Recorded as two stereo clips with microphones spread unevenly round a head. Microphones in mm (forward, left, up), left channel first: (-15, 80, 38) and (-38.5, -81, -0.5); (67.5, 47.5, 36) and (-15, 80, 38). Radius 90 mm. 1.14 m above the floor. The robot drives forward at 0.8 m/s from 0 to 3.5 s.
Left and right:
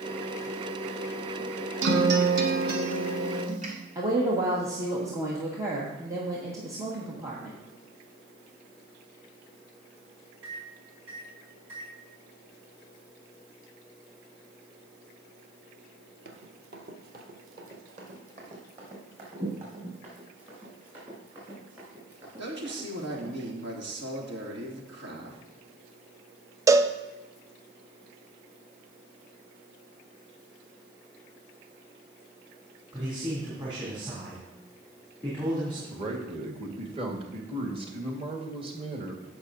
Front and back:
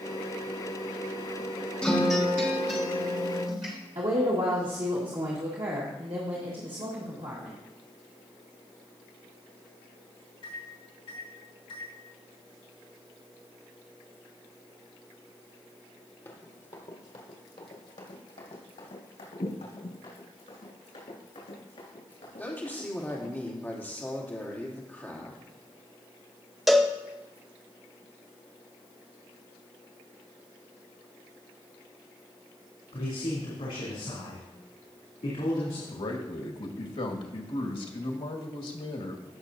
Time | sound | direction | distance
1.8 | a guitar | 105° right | 1.5 m
4.0 | a woman speaking | 170° right | 1.7 m
10.4 | a microwave | 35° right | 4 m
16.2 | running footsteps | 85° right | 1.4 m
22.4 | a man speaking | 100° right | 2.5 m
26.7 | a cowbell | 115° right | 0.6 m
32.9 | a man speaking | 30° right | 3 m
35.9 | a man speaking | 40° right | 1.7 m